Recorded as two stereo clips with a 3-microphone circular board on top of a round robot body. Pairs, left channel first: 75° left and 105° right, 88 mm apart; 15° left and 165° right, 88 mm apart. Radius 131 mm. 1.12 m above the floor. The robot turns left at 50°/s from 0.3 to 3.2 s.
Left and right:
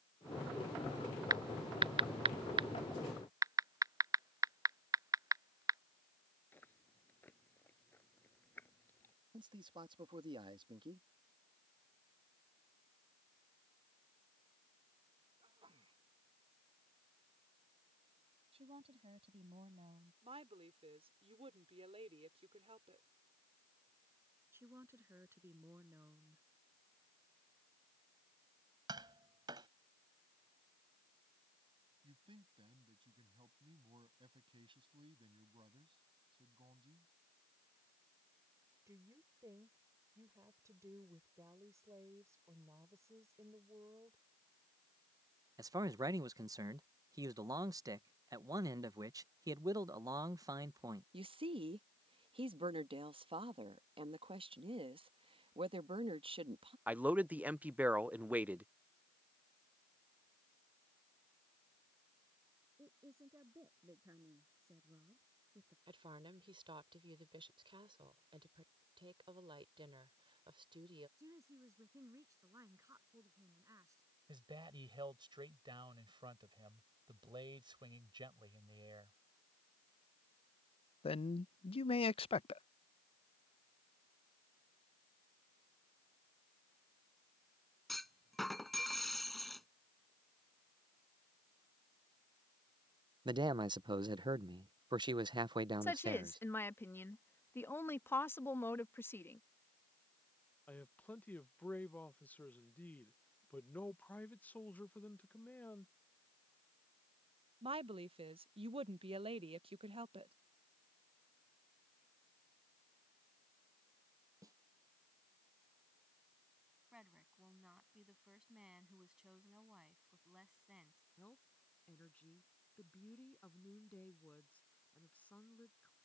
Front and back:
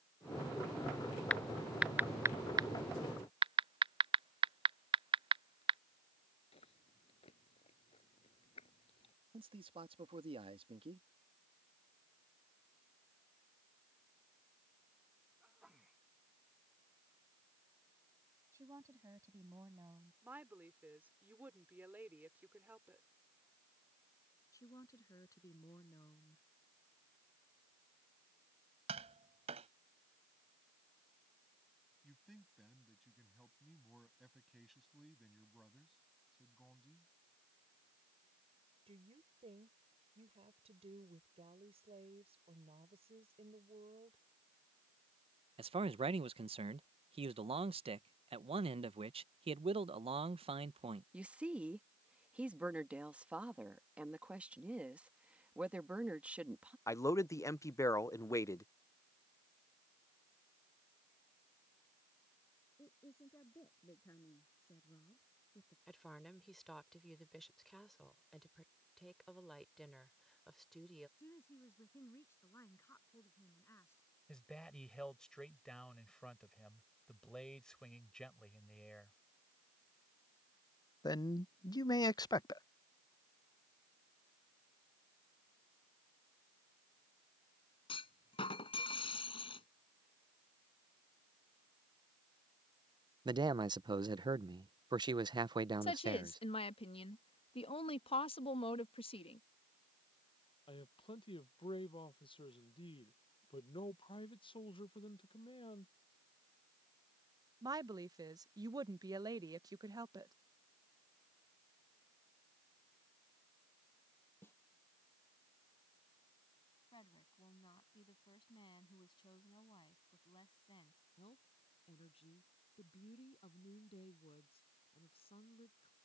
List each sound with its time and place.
1.3 s typing on a keyboard: 60° right; by 5.8 s 155° right
6.5 s chewing: 5° left
9.3 s a man speaking: 145° right
15.4 s a sneeze: 80° right
18.5 s a woman speaking: 105° right
20.2 s a woman speaking: 90° right
24.5 s a woman speaking: 40° right
28.9 s tapping: 155° right
32.0 s a man speaking: 75° right
38.9 s a woman speaking: 165° right
45.6 s a man speaking: 155° right
51.1 s a woman speaking: 90° right
56.9 s a man speaking: 35° right
62.8 s a woman speaking: 50° right
65.9 s a woman speaking: 75° right
71.2 s a woman speaking: 50° right
74.3 s a man speaking: 70° right
81.0 s a man speaking: 60° left
87.9 s a clunk: 15° right
93.2 s a man speaking: 135° right
95.8 s a woman speaking: 10° left
100.7 s a man speaking: straight ahead
107.6 s a woman speaking: 120° right
114.4 s a snare drum: 55° right
116.9 s a woman speaking: 25° right
121.2 s a woman speaking: straight ahead